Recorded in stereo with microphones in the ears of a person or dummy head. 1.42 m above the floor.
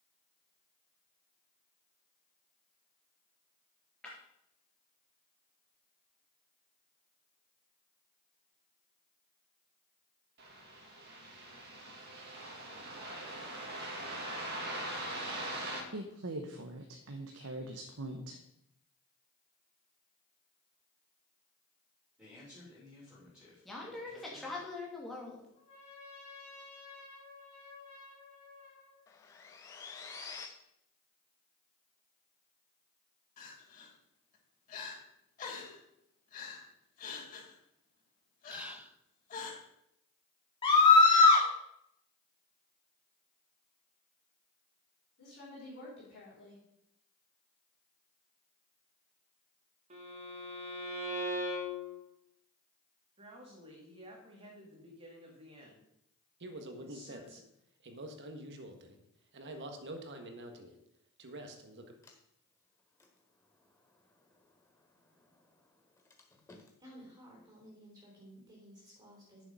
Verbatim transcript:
He played for it and carried his point. They answered in the affirmative. Yonder is a traveler in the world. This remedy worked, apparently. Drowsily, he apprehended the beginning of the end. Here was a wooden fence, a most unusual thing, and I lost no time in mounting it, to rest and look at... Found it hard not leaving him working, digging into Squall's prison.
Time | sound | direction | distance
4.0 | breaking glass | 5° left (ahead or behind) | 4.5 m
10.4 | a bird | 60° right (ahead or behind) | 2 m
15.9 | a woman speaking | 75° right (ahead or behind) | 1.0 m
22.2 | a man speaking | 10° right (ahead or behind) | 5.5 m
23.6 | a woman speaking | centre (ahead or behind) | 2.5 m
25.6 | a trumpet | 35° left (ahead or behind) | 4 m
29.1 | sawing | 15° left (ahead or behind) | 0.7 m
33.4 | crying | 40° left (ahead or behind) | 3.5 m
38.5 | whispering | 10° right (ahead or behind) | 0.5 m
40.6 | a scream | 30° left (ahead or behind) | 3 m
45.2 | a woman speaking | 60° left (ahead or behind) | 4.5 m
49.9 | a violin | 35° right (ahead or behind) | 2 m
53.2 | a woman speaking | 30° right (ahead or behind) | 2.5 m
56.4 | a man speaking | 65° right (ahead or behind) | 1.5 m
62.0 | a sliding door | 15° left (ahead or behind) | 1.4 m
66.8 | a woman speaking | 20° right (ahead or behind) | 4.5 m